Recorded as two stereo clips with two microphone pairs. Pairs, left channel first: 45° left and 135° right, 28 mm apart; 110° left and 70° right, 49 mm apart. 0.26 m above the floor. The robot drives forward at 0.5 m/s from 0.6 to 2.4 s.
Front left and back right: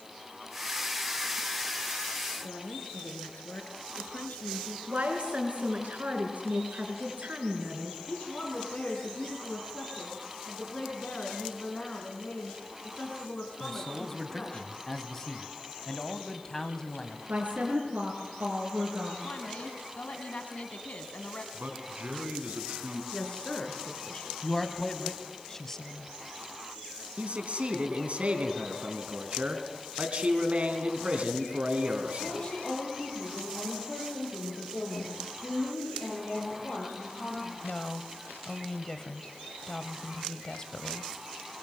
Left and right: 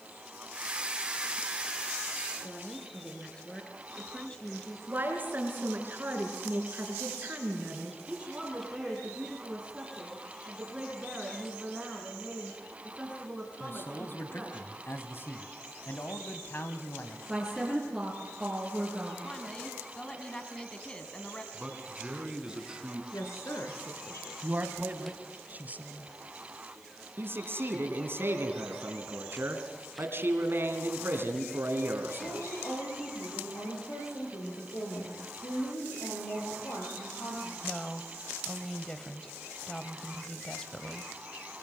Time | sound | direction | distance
2.4 | a woman speaking | 40° left | 4.5 m
4.9 | a woman speaking | 120° right | 4.5 m
8.1 | a woman speaking | 10° left | 3.5 m
13.6 | a man speaking | 115° left | 1.9 m
17.3 | a woman speaking | 160° right | 4.5 m
19.2 | a woman speaking | 40° left | 1.7 m
21.5 | a man speaking | 140° right | 3 m
23.1 | a woman speaking | 100° left | 3.5 m
24.4 | a man speaking | 25° right | 1.5 m
27.2 | a man speaking | 105° right | 2.5 m
32.1 | a woman speaking | 95° left | 9.5 m
37.6 | a woman speaking | 65° left | 1.2 m